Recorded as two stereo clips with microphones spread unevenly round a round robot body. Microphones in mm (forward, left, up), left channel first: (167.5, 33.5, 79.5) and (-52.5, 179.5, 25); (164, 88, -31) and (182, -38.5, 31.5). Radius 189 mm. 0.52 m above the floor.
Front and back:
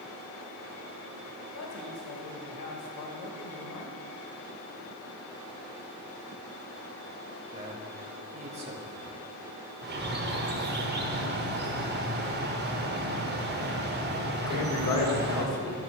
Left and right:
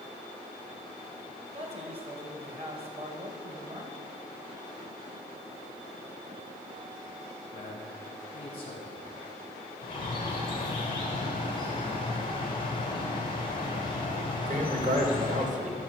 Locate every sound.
1.5 s a man speaking: 30° right, 2.5 m
7.5 s a man speaking: 85° left, 3.5 m
9.8 s a bird: 110° left, 1.9 m
14.5 s a man speaking: 45° right, 2 m